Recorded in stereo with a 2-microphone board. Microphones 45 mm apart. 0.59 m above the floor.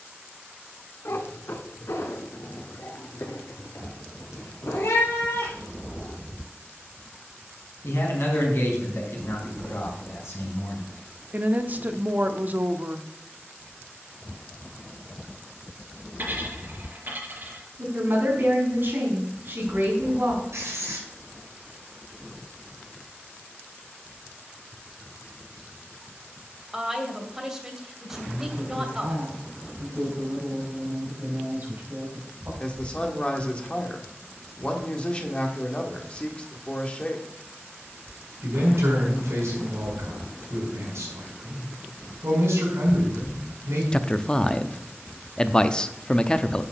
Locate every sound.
1.1 s a cat meowing: 60° left (ahead or behind), 1.0 m; by 6.2 s 75° left (ahead or behind), 3.5 m
7.8 s a man speaking: 65° left (ahead or behind), 4 m
11.3 s a woman speaking: 40° right (ahead or behind), 0.9 m
16.2 s a dropped coin: 45° right (ahead or behind), 5 m
17.8 s a woman speaking: 50° right (ahead or behind), 4.5 m
20.5 s writing: 80° right, 5.5 m
26.7 s a woman speaking: 10° right (ahead or behind), 2.5 m
28.2 s a woman speaking: 45° right (ahead or behind), 4.5 m
32.6 s a man speaking: 25° left (ahead or behind), 1.6 m
38.4 s a man speaking: 75° right (ahead or behind), 5.5 m
43.9 s a man speaking: 20° left (ahead or behind), 0.6 m